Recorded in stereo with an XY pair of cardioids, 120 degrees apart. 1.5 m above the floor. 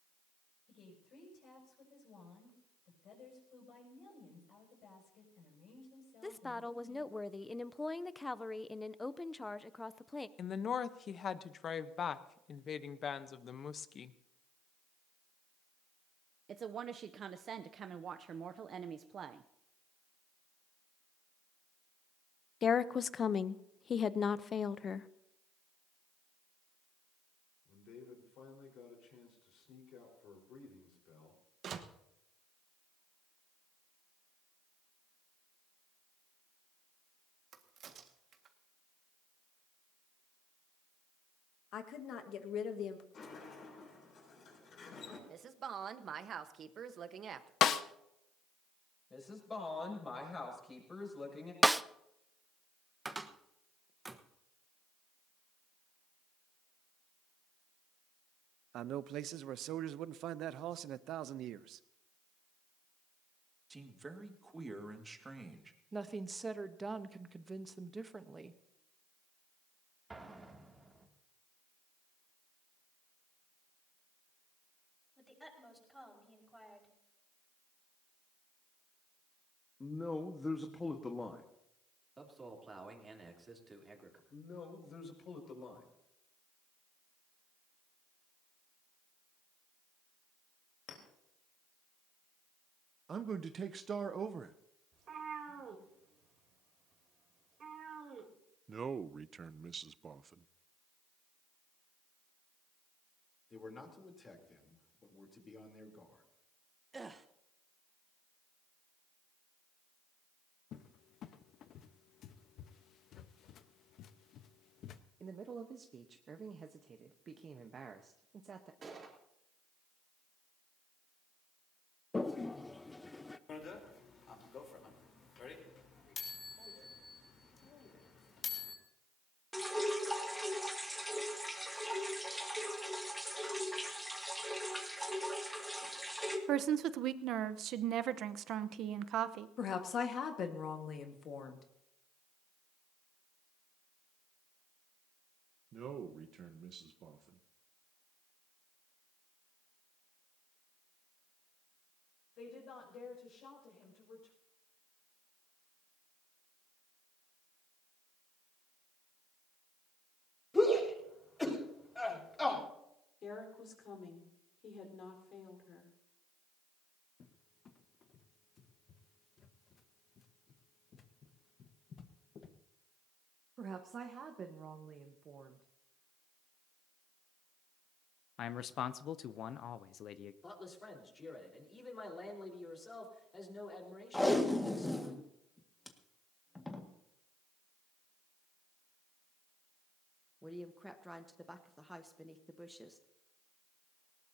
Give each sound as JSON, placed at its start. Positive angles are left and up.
{"t": 0.7, "sound": "a woman speaking", "azimuth_deg": 60, "distance_m": 7.5}
{"t": 6.2, "sound": "a woman speaking", "azimuth_deg": 15, "distance_m": 0.6}
{"t": 10.4, "sound": "a woman speaking", "azimuth_deg": 45, "distance_m": 0.9}
{"t": 16.5, "sound": "a woman speaking", "azimuth_deg": -45, "distance_m": 0.6}
{"t": 22.6, "sound": "a woman speaking", "azimuth_deg": 40, "distance_m": 0.7}
{"t": 27.6, "sound": "a man speaking", "azimuth_deg": 70, "distance_m": 4.5}
{"t": 31.6, "sound": "a door slam", "azimuth_deg": -55, "distance_m": 1.3}
{"t": 37.5, "sound": "a crack", "azimuth_deg": -50, "distance_m": 1.8}
{"t": 41.7, "sound": "a woman speaking", "azimuth_deg": 65, "distance_m": 1.6}
{"t": 43.1, "sound": "a sliding door", "azimuth_deg": 55, "distance_m": 7.0}
{"t": 45.3, "sound": "a woman speaking", "azimuth_deg": -50, "distance_m": 1.2}
{"t": 47.6, "sound": "a snare drum", "azimuth_deg": 60, "distance_m": 0.8}
{"t": 49.1, "sound": "a woman speaking", "azimuth_deg": 25, "distance_m": 7.0}
{"t": 51.6, "sound": "a snare drum", "azimuth_deg": -5, "distance_m": 0.5}
{"t": 53.0, "sound": "a cupboard door", "azimuth_deg": -15, "distance_m": 1.2}
{"t": 58.7, "sound": "a man speaking", "azimuth_deg": -70, "distance_m": 0.7}
{"t": 63.7, "sound": "a man speaking", "azimuth_deg": -20, "distance_m": 2.0}
{"t": 65.9, "sound": "a woman speaking", "azimuth_deg": -20, "distance_m": 1.0}
{"t": 70.1, "sound": "an explosion", "azimuth_deg": -20, "distance_m": 2.5}
{"t": 75.2, "sound": "a woman speaking", "azimuth_deg": 0, "distance_m": 5.5}
{"t": 79.8, "sound": "a man speaking", "azimuth_deg": 20, "distance_m": 1.4}
{"t": 82.2, "sound": "a man speaking", "azimuth_deg": -25, "distance_m": 3.0}
{"t": 84.3, "sound": "a man speaking", "azimuth_deg": 50, "distance_m": 5.5}
{"t": 90.9, "sound": "a clink", "azimuth_deg": 70, "distance_m": 3.5}
{"t": 93.1, "sound": "a man speaking", "azimuth_deg": -40, "distance_m": 0.7}
{"t": 94.9, "sound": "a cat meowing", "azimuth_deg": -50, "distance_m": 3.0}
{"t": 98.7, "sound": "a man speaking", "azimuth_deg": -35, "distance_m": 0.6}
{"t": 103.5, "sound": "a man speaking", "azimuth_deg": 25, "distance_m": 3.5}
{"t": 106.9, "sound": "a gasp", "azimuth_deg": -20, "distance_m": 1.0}
{"t": 110.7, "sound": "a cupboard door", "azimuth_deg": 65, "distance_m": 1.0}
{"t": 115.2, "sound": "a man speaking", "azimuth_deg": -40, "distance_m": 1.0}
{"t": 118.8, "sound": "a gunshot", "azimuth_deg": -35, "distance_m": 3.5}
{"t": 122.1, "sound": "a toilet flushing", "azimuth_deg": 15, "distance_m": 0.7}
{"t": 123.5, "sound": "a bicycle bell", "azimuth_deg": 45, "distance_m": 3.5}
{"t": 129.5, "sound": "dripping", "azimuth_deg": 0, "distance_m": 2.5}
{"t": 136.5, "sound": "a woman speaking", "azimuth_deg": -65, "distance_m": 0.9}
{"t": 139.6, "sound": "a woman speaking", "azimuth_deg": 50, "distance_m": 1.6}
{"t": 145.7, "sound": "a man speaking", "azimuth_deg": -55, "distance_m": 1.1}
{"t": 152.4, "sound": "a woman speaking", "azimuth_deg": 65, "distance_m": 6.5}
{"t": 160.5, "sound": "a shout", "azimuth_deg": 15, "distance_m": 7.0}
{"t": 163.2, "sound": "a woman speaking", "azimuth_deg": 50, "distance_m": 4.5}
{"t": 167.2, "sound": "a cupboard door", "azimuth_deg": 40, "distance_m": 1.3}
{"t": 173.6, "sound": "a woman speaking", "azimuth_deg": -45, "distance_m": 1.3}
{"t": 178.4, "sound": "a man speaking", "azimuth_deg": 55, "distance_m": 0.6}
{"t": 180.4, "sound": "a man speaking", "azimuth_deg": 25, "distance_m": 4.5}
{"t": 184.1, "sound": "tape being pulled", "azimuth_deg": 10, "distance_m": 1.8}
{"t": 190.4, "sound": "a woman speaking", "azimuth_deg": 0, "distance_m": 1.2}